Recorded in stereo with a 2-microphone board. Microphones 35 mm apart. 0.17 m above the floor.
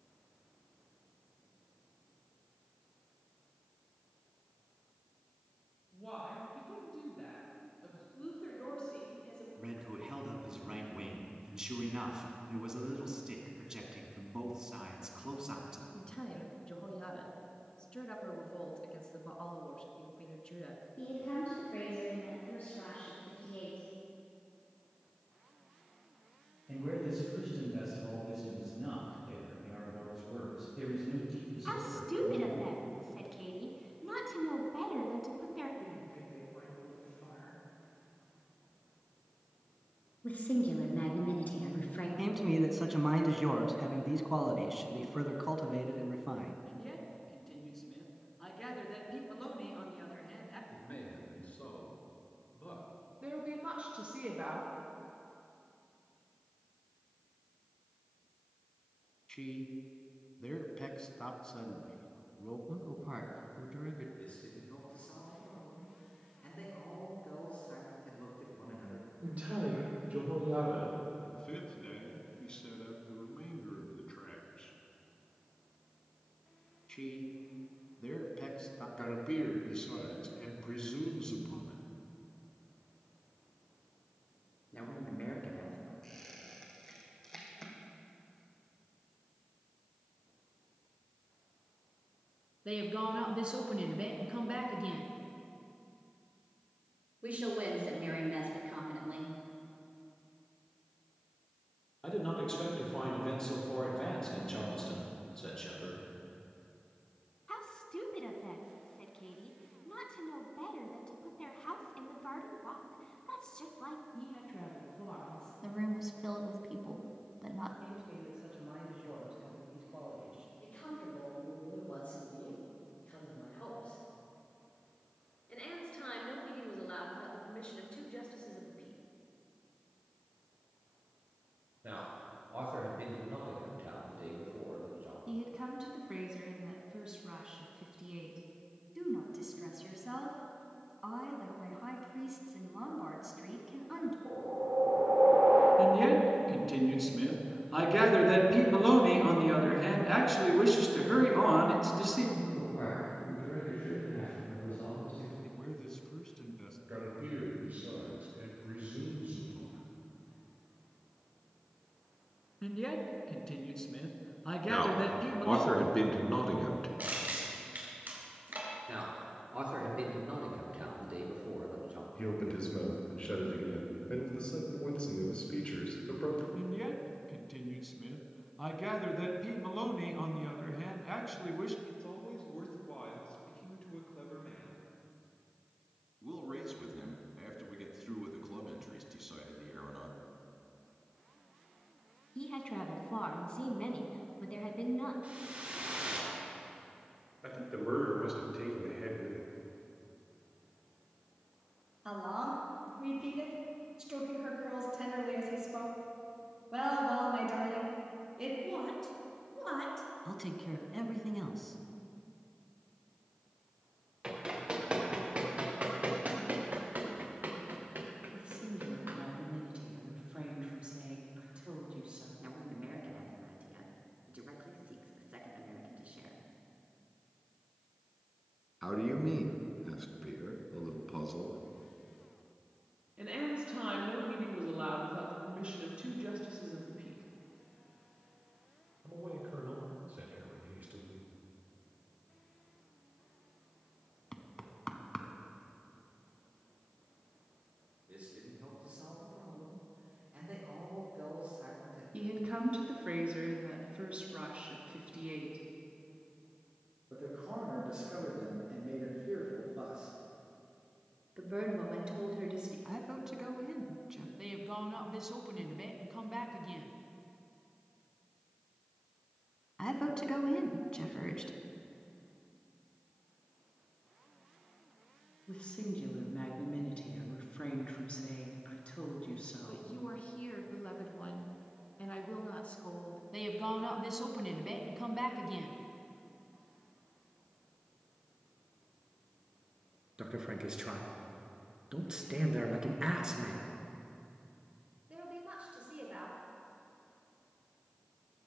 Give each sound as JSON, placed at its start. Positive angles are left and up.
{"t": 5.9, "sound": "a woman speaking", "side_deg": 15, "distance_m": 3.0}
{"t": 8.1, "sound": "a woman speaking", "side_deg": 35, "distance_m": 2.0}
{"t": 9.6, "sound": "a man speaking", "side_deg": -20, "distance_m": 1.8}
{"t": 15.9, "sound": "a woman speaking", "side_deg": 30, "distance_m": 1.9}
{"t": 21.0, "sound": "a woman speaking", "side_deg": 70, "distance_m": 3.5}
{"t": 26.7, "sound": "a man speaking", "side_deg": -10, "distance_m": 5.5}
{"t": 31.6, "sound": "a woman speaking", "side_deg": 0, "distance_m": 1.9}
{"t": 35.8, "sound": "a woman speaking", "side_deg": 60, "distance_m": 3.0}
{"t": 40.2, "sound": "a woman speaking", "side_deg": 55, "distance_m": 2.5}
{"t": 42.2, "sound": "a man speaking", "side_deg": -5, "distance_m": 1.1}
{"t": 46.6, "sound": "a man speaking", "side_deg": 10, "distance_m": 2.0}
{"t": 50.7, "sound": "a man speaking", "side_deg": 50, "distance_m": 2.5}
{"t": 53.2, "sound": "a woman speaking", "side_deg": -40, "distance_m": 2.5}
{"t": 59.3, "sound": "a man speaking", "side_deg": 20, "distance_m": 1.1}
{"t": 62.7, "sound": "a man speaking", "side_deg": -20, "distance_m": 1.1}
{"t": 64.2, "sound": "a man speaking", "side_deg": 50, "distance_m": 2.5}
{"t": 69.2, "sound": "a woman speaking", "side_deg": -45, "distance_m": 5.0}
{"t": 71.3, "sound": "a man speaking", "side_deg": 30, "distance_m": 1.6}
{"t": 76.9, "sound": "a man speaking", "side_deg": 25, "distance_m": 1.3}
{"t": 79.0, "sound": "a man speaking", "side_deg": 25, "distance_m": 1.7}
{"t": 84.7, "sound": "a man speaking", "side_deg": 45, "distance_m": 3.0}
{"t": 86.0, "sound": "a squeak", "side_deg": 15, "distance_m": 2.5}
{"t": 92.7, "sound": "a woman speaking", "side_deg": -30, "distance_m": 1.6}
{"t": 97.2, "sound": "a woman speaking", "side_deg": -50, "distance_m": 3.0}
{"t": 102.0, "sound": "a man speaking", "side_deg": 20, "distance_m": 5.0}
{"t": 107.5, "sound": "a woman speaking", "side_deg": 25, "distance_m": 1.3}
{"t": 114.1, "sound": "a woman speaking", "side_deg": 30, "distance_m": 1.8}
{"t": 115.6, "sound": "a woman speaking", "side_deg": -10, "distance_m": 1.0}
{"t": 117.8, "sound": "a man speaking", "side_deg": -25, "distance_m": 5.0}
{"t": 120.6, "sound": "a man speaking", "side_deg": 50, "distance_m": 5.0}
{"t": 125.5, "sound": "a woman speaking", "side_deg": 35, "distance_m": 3.0}
{"t": 131.8, "sound": "a man speaking", "side_deg": -70, "distance_m": 4.5}
{"t": 135.3, "sound": "a woman speaking", "side_deg": -25, "distance_m": 1.4}
{"t": 138.9, "sound": "a woman speaking", "side_deg": -10, "distance_m": 1.5}
{"t": 144.2, "sound": "a whoosh", "side_deg": -55, "distance_m": 4.5}
{"t": 145.8, "sound": "a man speaking", "side_deg": 0, "distance_m": 2.0}
{"t": 152.3, "sound": "a man speaking", "side_deg": 65, "distance_m": 5.0}
{"t": 155.4, "sound": "a man speaking", "side_deg": 15, "distance_m": 1.1}
{"t": 156.9, "sound": "a man speaking", "side_deg": -65, "distance_m": 3.5}
{"t": 162.6, "sound": "a man speaking", "side_deg": 20, "distance_m": 1.5}
{"t": 164.7, "sound": "a man speaking", "side_deg": 20, "distance_m": 1.6}
{"t": 167.0, "sound": "crushing", "side_deg": -60, "distance_m": 3.5}
{"t": 168.9, "sound": "a man speaking", "side_deg": -45, "distance_m": 3.0}
{"t": 172.2, "sound": "a man speaking", "side_deg": 35, "distance_m": 3.5}
{"t": 176.6, "sound": "a man speaking", "side_deg": 0, "distance_m": 1.0}
{"t": 181.8, "sound": "a man speaking", "side_deg": 35, "distance_m": 3.0}
{"t": 186.2, "sound": "a man speaking", "side_deg": -10, "distance_m": 1.6}
{"t": 192.3, "sound": "a woman speaking", "side_deg": 35, "distance_m": 1.5}
{"t": 195.2, "sound": "a whoosh", "side_deg": -50, "distance_m": 2.5}
{"t": 197.4, "sound": "a man speaking", "side_deg": -10, "distance_m": 3.5}
{"t": 202.1, "sound": "a woman speaking", "side_deg": -20, "distance_m": 4.0}
{"t": 208.6, "sound": "a woman speaking", "side_deg": 10, "distance_m": 2.0}
{"t": 210.2, "sound": "a man speaking", "side_deg": 5, "distance_m": 1.2}
{"t": 214.2, "sound": "running footsteps", "side_deg": -25, "distance_m": 3.5}
{"t": 218.3, "sound": "a woman speaking", "side_deg": -35, "distance_m": 4.0}
{"t": 222.4, "sound": "a man speaking", "side_deg": -50, "distance_m": 2.0}
{"t": 228.8, "sound": "a man speaking", "side_deg": 0, "distance_m": 1.4}
{"t": 233.2, "sound": "a woman speaking", "side_deg": -35, "distance_m": 3.0}
{"t": 239.0, "sound": "a man speaking", "side_deg": -60, "distance_m": 3.5}
{"t": 244.3, "sound": "knocking", "side_deg": 20, "distance_m": 0.9}
{"t": 248.1, "sound": "a man speaking", "side_deg": -50, "distance_m": 5.0}
{"t": 252.1, "sound": "a woman speaking", "side_deg": -40, "distance_m": 2.5}
{"t": 257.1, "sound": "a man speaking", "side_deg": -30, "distance_m": 4.5}
{"t": 261.4, "sound": "a woman speaking", "side_deg": -30, "distance_m": 3.0}
{"t": 262.9, "sound": "a woman speaking", "side_deg": -15, "distance_m": 1.2}
{"t": 264.4, "sound": "a woman speaking", "side_deg": -15, "distance_m": 1.0}
{"t": 269.8, "sound": "a woman speaking", "side_deg": 25, "distance_m": 1.1}
{"t": 275.5, "sound": "a woman speaking", "side_deg": 40, "distance_m": 2.5}
{"t": 279.7, "sound": "a woman speaking", "side_deg": 45, "distance_m": 1.5}
{"t": 283.3, "sound": "a woman speaking", "side_deg": -10, "distance_m": 1.1}
{"t": 290.2, "sound": "a man speaking", "side_deg": -25, "distance_m": 1.8}
{"t": 295.1, "sound": "a woman speaking", "side_deg": -45, "distance_m": 3.5}